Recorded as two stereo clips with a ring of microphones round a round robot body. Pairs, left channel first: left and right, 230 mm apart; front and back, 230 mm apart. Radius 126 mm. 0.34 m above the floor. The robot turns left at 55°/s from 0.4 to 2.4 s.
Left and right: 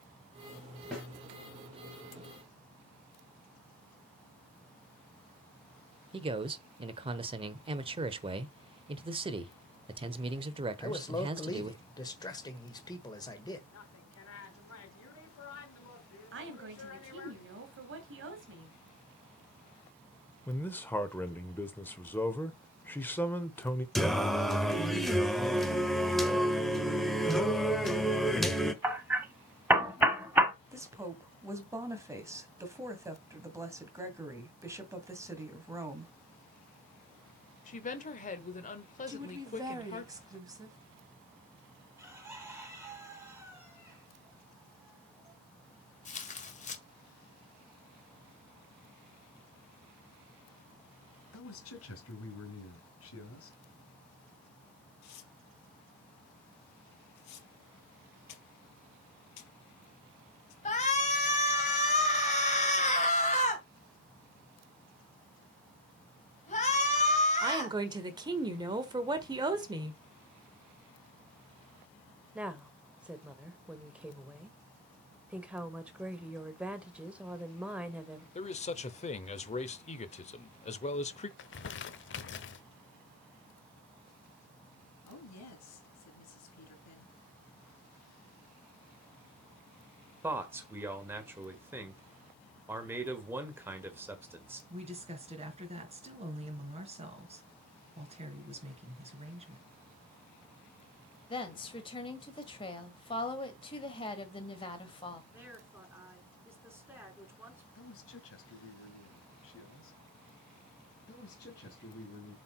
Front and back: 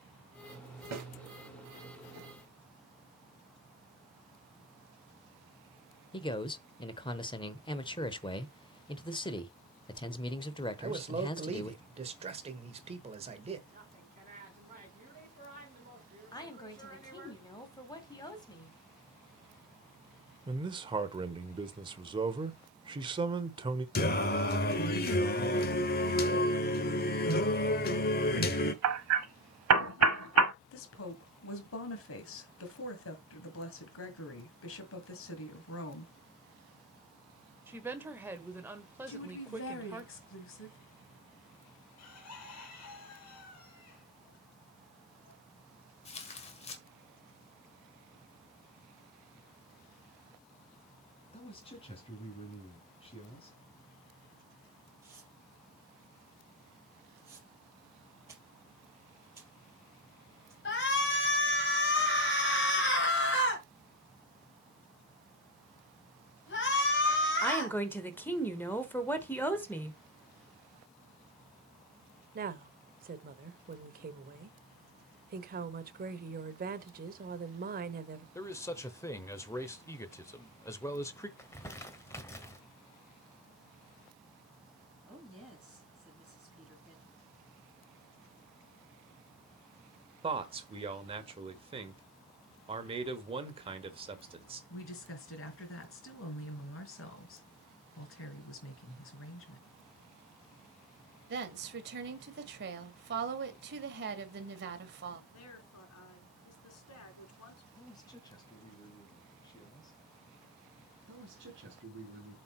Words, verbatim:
He goes, in a condescending, amateurish way, into the city, attends meetings of directors, and has to do with distrusting these people as I did. I am going to the king, you know, for what he owes me. When this heart-rending business was over, she summoned Tony. This pope was Boniface, the fourth after the Blessed Gregory, Bishop of the city of Rome. She bent her head with an unpleasantly quick and heart exclusive. That was Chichester we were near, she asked. I am going to the king, you know, for what he owes me. Now, said Mother, when we came away, think how much greater your advantages are than mine have ever... There is such a thing as race egotism, as well as... Cre- oh, yes, said Missus Peterkin. Thoughts, we all naturally think, are made of one kind of substance. We discussed it after that, still only among ourselves, while Terry was making his arrangement. Thence, returning to the trail, follow it to the head of the Nevada Fall. There, thought I, is the stag which once... That was Chichester we were near, she asked. That was Chichester we were near.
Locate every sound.
0.9 s a snare drum: 175° left, 4 m; by 1.1 s 170° left, 4 m
6.1 s a man speaking: 50° right, 1.0 m
10.8 s a man speaking: 145° left, 1.5 m
13.7 s a woman speaking: 120° left, 3.5 m
16.3 s a woman speaking: 70° right, 2 m
20.5 s a man speaking: 160° left, 1.0 m
23.9 s singing: straight ahead, 1.1 m
28.8 s hammering: 170° right, 1.1 m
30.7 s a woman speaking: 15° right, 2 m
37.7 s a woman speaking: 105° left, 1.2 m
39.1 s a woman speaking: 15° right, 2.5 m
42.0 s a bird: 10° right, 4.5 m
46.0 s tearing paper: 50° left, 1.6 m
51.3 s a man speaking: 70° left, 3 m
55.0 s tearing paper: 100° left, 3 m
60.6 s a shout: 35° left, 1.9 m
67.4 s a woman speaking: 65° right, 1.4 m
72.3 s a woman speaking: 170° right, 1.1 m
78.3 s a man speaking: 65° left, 1.0 m
81.4 s crumpling: 75° left, 0.9 m
85.0 s a woman speaking: 95° left, 4 m
90.2 s a man speaking: 160° right, 1.4 m
94.7 s a woman speaking: 25° right, 4 m
101.3 s a woman speaking: 155° left, 1.8 m
105.3 s a woman speaking: 10° right, 4.5 m
107.8 s a man speaking: 75° left, 2.5 m
111.1 s a man speaking: 140° left, 3 m